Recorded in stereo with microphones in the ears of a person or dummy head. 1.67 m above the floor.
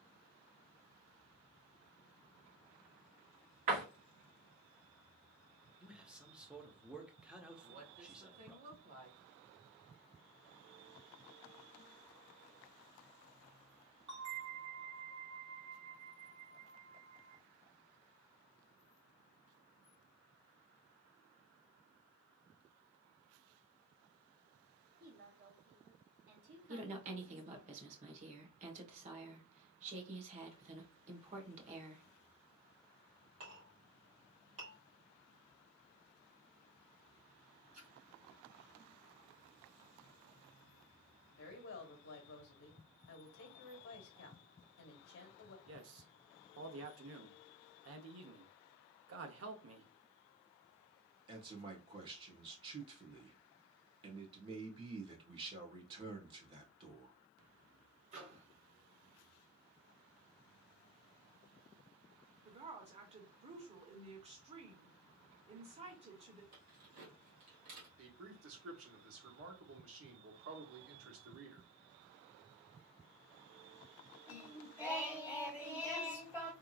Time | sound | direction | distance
3.7 | a door slam | 40° right (ahead or behind) | 1.2 m
5.8 | a man speaking | 5° right (ahead or behind) | 1.0 m
7.6 | a woman speaking | 45° right (ahead or behind) | 1.6 m
14.1 | a bell | 25° right (ahead or behind) | 1.0 m
25.0 | a woman speaking | 65° right (ahead or behind) | 1.2 m
26.7 | a woman speaking | 40° right (ahead or behind) | 1.4 m
33.4 | a clink | 35° right (ahead or behind) | 1.8 m
37.7 | a splash | 35° right (ahead or behind) | 1.4 m
41.4 | a woman speaking | 70° left (ahead or behind) | 1.2 m
45.7 | a man speaking | 70° right (ahead or behind) | 0.9 m
51.3 | a man speaking | 30° right (ahead or behind) | 1.4 m
58.1 | a microwave | 40° right (ahead or behind) | 1.2 m
62.5 | a woman speaking | 30° right (ahead or behind) | 1.0 m
66.5 | keys jangling | 45° right (ahead or behind) | 1.6 m
68.0 | a man speaking | 75° right (ahead or behind) | 1.3 m
74.3 | singing | 10° right (ahead or behind) | 2.5 m